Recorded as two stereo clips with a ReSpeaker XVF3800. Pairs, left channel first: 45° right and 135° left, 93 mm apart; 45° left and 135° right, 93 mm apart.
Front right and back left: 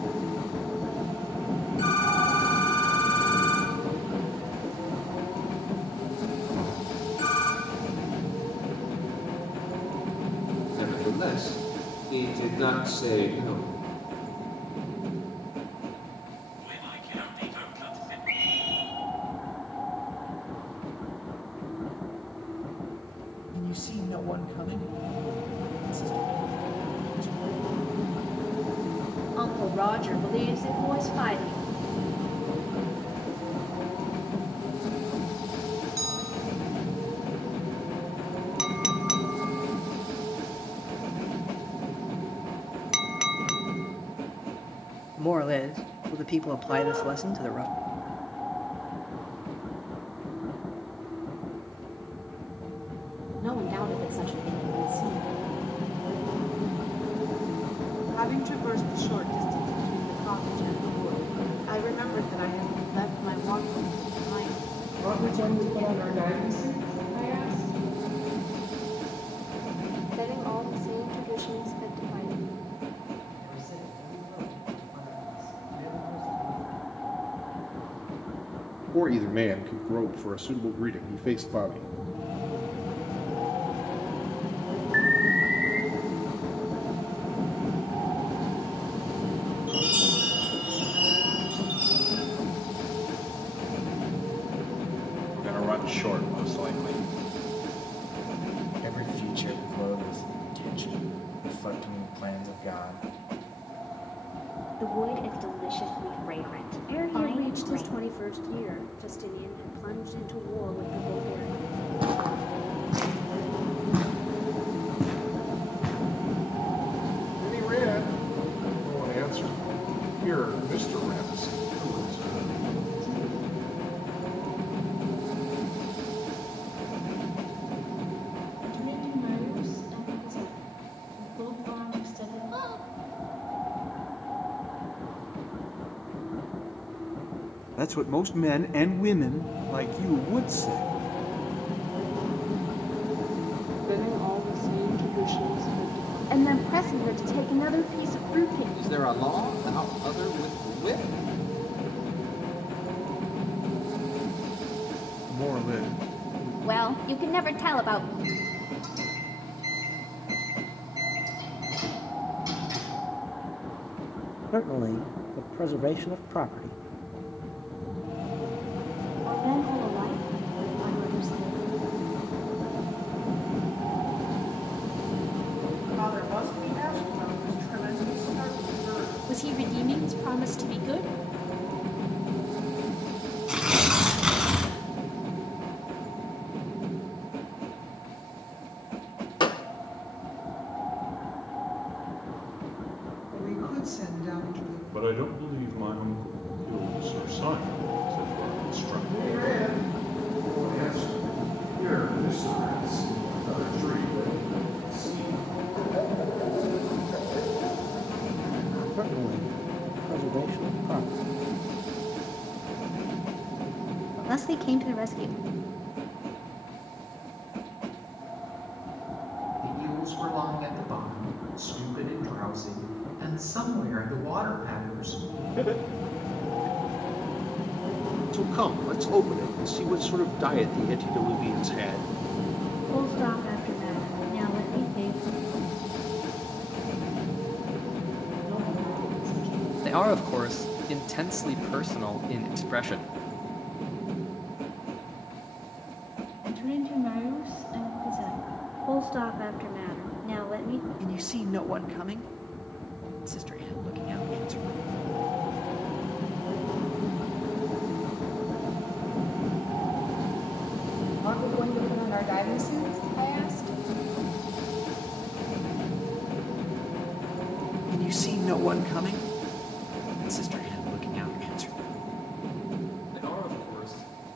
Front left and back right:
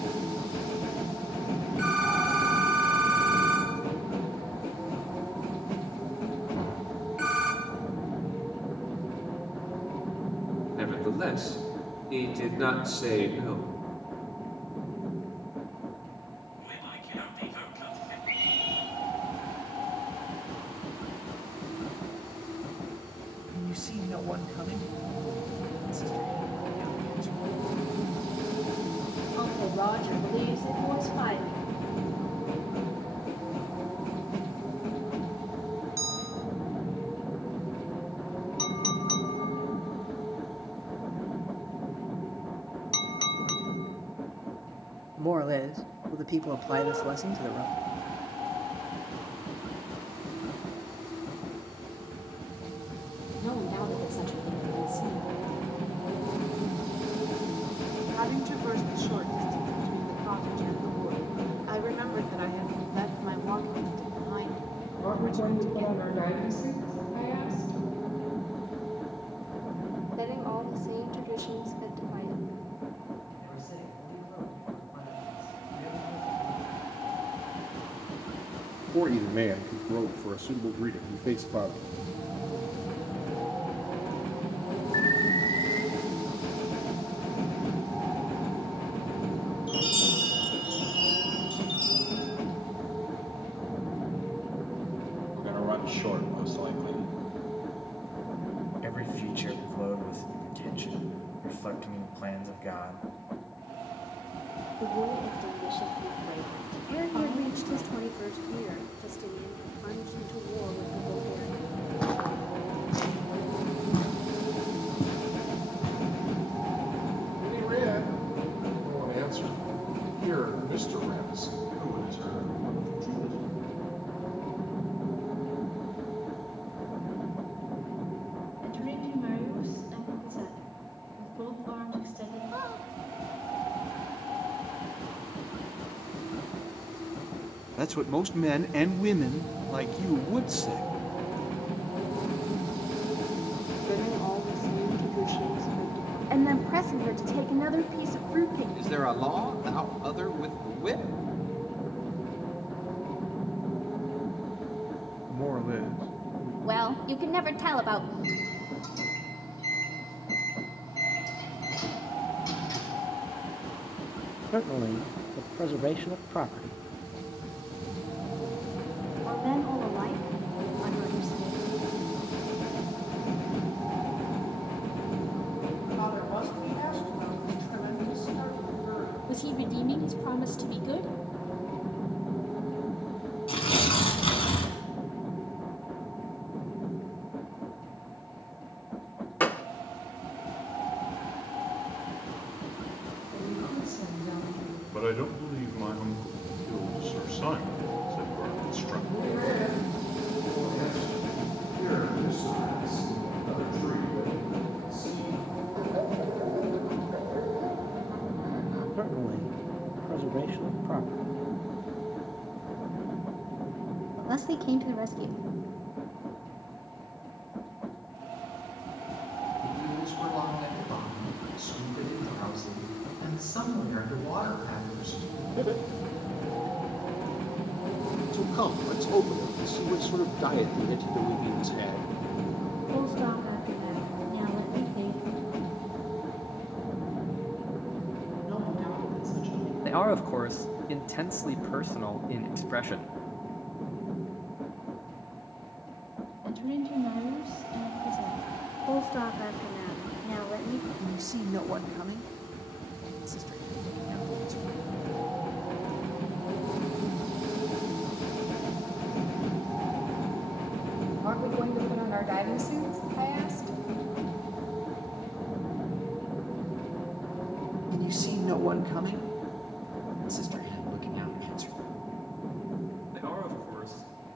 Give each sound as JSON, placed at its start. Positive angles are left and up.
{"t": 1.8, "sound": "a phone ringing", "azimuth_deg": -55, "distance_m": 4.0}
{"t": 6.5, "sound": "knocking", "azimuth_deg": 85, "distance_m": 9.0}
{"t": 10.8, "sound": "a man speaking", "azimuth_deg": -50, "distance_m": 6.0}
{"t": 16.6, "sound": "whispering", "azimuth_deg": 90, "distance_m": 2.0}
{"t": 18.3, "sound": "a scream", "azimuth_deg": 75, "distance_m": 5.0}
{"t": 23.5, "sound": "a man speaking", "azimuth_deg": -55, "distance_m": 2.5}
{"t": 29.4, "sound": "a woman speaking", "azimuth_deg": 35, "distance_m": 1.9}
{"t": 36.0, "sound": "a bell", "azimuth_deg": 175, "distance_m": 0.5}
{"t": 38.6, "sound": "a clink", "azimuth_deg": 50, "distance_m": 0.6}
{"t": 45.2, "sound": "a man speaking", "azimuth_deg": -120, "distance_m": 0.7}
{"t": 46.7, "sound": "a shout", "azimuth_deg": 70, "distance_m": 8.0}
{"t": 53.4, "sound": "a woman speaking", "azimuth_deg": 65, "distance_m": 2.0}
{"t": 58.1, "sound": "a woman speaking", "azimuth_deg": -90, "distance_m": 1.6}
{"t": 65.0, "sound": "a woman speaking", "azimuth_deg": 80, "distance_m": 2.5}
{"t": 70.2, "sound": "a woman speaking", "azimuth_deg": 180, "distance_m": 1.7}
{"t": 73.4, "sound": "a man speaking", "azimuth_deg": 105, "distance_m": 7.5}
{"t": 78.9, "sound": "a man speaking", "azimuth_deg": -150, "distance_m": 0.7}
{"t": 84.9, "sound": "an alarm", "azimuth_deg": 55, "distance_m": 1.5}
{"t": 89.7, "sound": "a chime", "azimuth_deg": 60, "distance_m": 9.0}
{"t": 95.4, "sound": "a man speaking", "azimuth_deg": -145, "distance_m": 2.5}
{"t": 98.8, "sound": "a man speaking", "azimuth_deg": -20, "distance_m": 2.5}
{"t": 104.8, "sound": "a woman speaking", "azimuth_deg": -120, "distance_m": 1.9}
{"t": 106.9, "sound": "a woman speaking", "azimuth_deg": -5, "distance_m": 1.1}
{"t": 112.0, "sound": "footsteps", "azimuth_deg": 125, "distance_m": 1.9}
{"t": 117.4, "sound": "a man speaking", "azimuth_deg": -100, "distance_m": 2.5}
{"t": 121.7, "sound": "a man speaking", "azimuth_deg": 150, "distance_m": 5.5}
{"t": 128.6, "sound": "a woman speaking", "azimuth_deg": 155, "distance_m": 2.5}
{"t": 132.5, "sound": "a squeak", "azimuth_deg": 165, "distance_m": 1.1}
{"t": 137.8, "sound": "a man speaking", "azimuth_deg": -60, "distance_m": 0.6}
{"t": 143.9, "sound": "a woman speaking", "azimuth_deg": 95, "distance_m": 1.1}
{"t": 146.3, "sound": "a woman speaking", "azimuth_deg": -85, "distance_m": 1.0}
{"t": 148.8, "sound": "a man speaking", "azimuth_deg": -55, "distance_m": 1.4}
{"t": 155.3, "sound": "a man speaking", "azimuth_deg": -150, "distance_m": 0.7}
{"t": 156.7, "sound": "a woman speaking", "azimuth_deg": -95, "distance_m": 1.1}
{"t": 158.1, "sound": "a microwave", "azimuth_deg": 90, "distance_m": 5.0}
{"t": 164.5, "sound": "a man speaking", "azimuth_deg": -25, "distance_m": 0.7}
{"t": 169.3, "sound": "a woman speaking", "azimuth_deg": 145, "distance_m": 1.5}
{"t": 176.0, "sound": "a woman speaking", "azimuth_deg": 70, "distance_m": 5.0}
{"t": 179.3, "sound": "a woman speaking", "azimuth_deg": 50, "distance_m": 1.0}
{"t": 183.5, "sound": "tearing paper", "azimuth_deg": 55, "distance_m": 2.0}
{"t": 189.4, "sound": "a gunshot", "azimuth_deg": -25, "distance_m": 0.6}
{"t": 193.3, "sound": "a woman speaking", "azimuth_deg": 50, "distance_m": 8.5}
{"t": 194.9, "sound": "a man speaking", "azimuth_deg": 125, "distance_m": 1.8}
{"t": 199.1, "sound": "a man speaking", "azimuth_deg": 85, "distance_m": 6.0}
{"t": 205.8, "sound": "laughter", "azimuth_deg": -95, "distance_m": 3.5}
{"t": 209.0, "sound": "a man speaking", "azimuth_deg": 170, "distance_m": 0.9}
{"t": 214.2, "sound": "a woman speaking", "azimuth_deg": -135, "distance_m": 1.1}
{"t": 219.6, "sound": "a woman speaking", "azimuth_deg": 80, "distance_m": 7.5}
{"t": 225.6, "sound": "laughter", "azimuth_deg": -110, "distance_m": 1.3}
{"t": 228.3, "sound": "a man speaking", "azimuth_deg": 55, "distance_m": 1.0}
{"t": 232.9, "sound": "a woman speaking", "azimuth_deg": -115, "distance_m": 2.5}
{"t": 238.4, "sound": "a woman speaking", "azimuth_deg": 135, "distance_m": 6.0}
{"t": 239.8, "sound": "a man speaking", "azimuth_deg": 30, "distance_m": 0.7}
{"t": 246.4, "sound": "a woman speaking", "azimuth_deg": -155, "distance_m": 2.5}
{"t": 248.9, "sound": "a woman speaking", "azimuth_deg": 80, "distance_m": 0.9}
{"t": 251.0, "sound": "a man speaking", "azimuth_deg": -150, "distance_m": 0.7}
{"t": 261.2, "sound": "a woman speaking", "azimuth_deg": -85, "distance_m": 3.5}
{"t": 267.9, "sound": "a man speaking", "azimuth_deg": -135, "distance_m": 1.5}
{"t": 273.1, "sound": "a man speaking", "azimuth_deg": -65, "distance_m": 5.5}